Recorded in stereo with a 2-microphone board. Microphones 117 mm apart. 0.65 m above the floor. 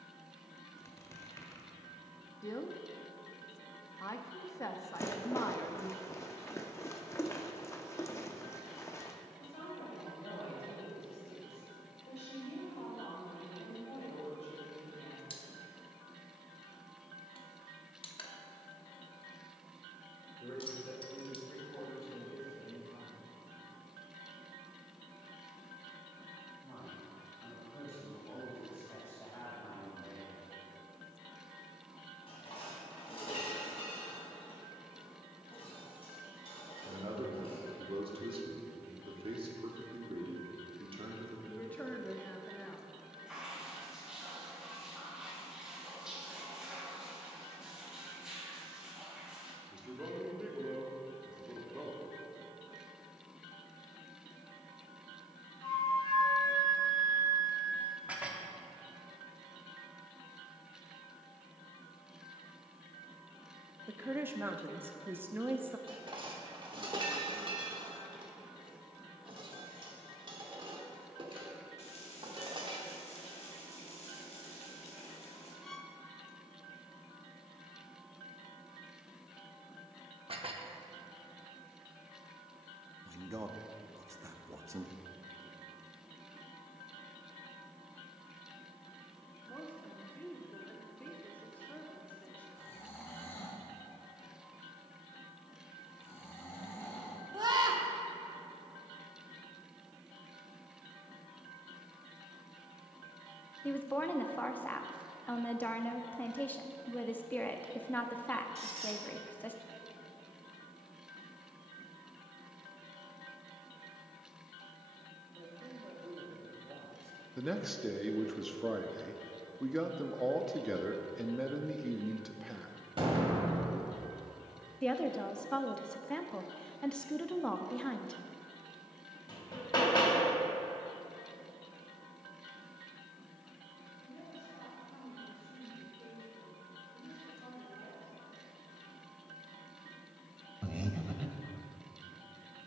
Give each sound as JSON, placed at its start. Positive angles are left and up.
{"t": 0.8, "sound": "a squeak", "side_deg": 25, "distance_m": 1.0}
{"t": 2.4, "sound": "a woman speaking", "side_deg": 25, "distance_m": 0.6}
{"t": 5.0, "sound": "a rattle", "side_deg": 25, "distance_m": 0.7}
{"t": 9.4, "sound": "a woman speaking", "side_deg": 70, "distance_m": 3.5}
{"t": 15.3, "sound": "a pop", "side_deg": 50, "distance_m": 0.9}
{"t": 20.4, "sound": "a man speaking", "side_deg": 30, "distance_m": 2.5}
{"t": 26.6, "sound": "a woman speaking", "side_deg": 20, "distance_m": 3.0}
{"t": 32.3, "sound": "dishes clattering", "side_deg": 55, "distance_m": 3.0}
{"t": 36.9, "sound": "a man speaking", "side_deg": -50, "distance_m": 1.4}
{"t": 41.5, "sound": "a woman speaking", "side_deg": 15, "distance_m": 1.0}
{"t": 43.3, "sound": "dripping", "side_deg": -5, "distance_m": 3.5}
{"t": 49.7, "sound": "a man speaking", "side_deg": -10, "distance_m": 1.7}
{"t": 55.6, "sound": "a flute", "side_deg": 40, "distance_m": 1.6}
{"t": 58.1, "sound": "dishes clattering", "side_deg": -15, "distance_m": 0.8}
{"t": 63.9, "sound": "a woman speaking", "side_deg": -20, "distance_m": 0.6}
{"t": 65.9, "sound": "dishes clattering", "side_deg": -45, "distance_m": 1.1}
{"t": 71.8, "sound": "frying", "side_deg": 70, "distance_m": 3.0}
{"t": 75.6, "sound": "a violin", "side_deg": 5, "distance_m": 0.8}
{"t": 80.3, "sound": "dishes clattering", "side_deg": -55, "distance_m": 0.7}
{"t": 83.0, "sound": "a man speaking", "side_deg": -25, "distance_m": 0.7}
{"t": 89.5, "sound": "a woman speaking", "side_deg": 15, "distance_m": 1.1}
{"t": 92.6, "sound": "snoring", "side_deg": 20, "distance_m": 1.3}
{"t": 97.3, "sound": "a scream", "side_deg": -40, "distance_m": 1.2}
{"t": 103.6, "sound": "a woman speaking", "side_deg": 15, "distance_m": 0.6}
{"t": 108.5, "sound": "a squeak", "side_deg": -65, "distance_m": 1.2}
{"t": 115.3, "sound": "a man speaking", "side_deg": -25, "distance_m": 1.3}
{"t": 117.4, "sound": "a man speaking", "side_deg": -5, "distance_m": 0.5}
{"t": 123.0, "sound": "an explosion", "side_deg": -50, "distance_m": 1.5}
{"t": 124.8, "sound": "a woman speaking", "side_deg": 5, "distance_m": 0.6}
{"t": 129.3, "sound": "hammering", "side_deg": 35, "distance_m": 1.2}
{"t": 134.0, "sound": "a woman speaking", "side_deg": 65, "distance_m": 2.0}
{"t": 140.6, "sound": "breathing", "side_deg": -10, "distance_m": 0.7}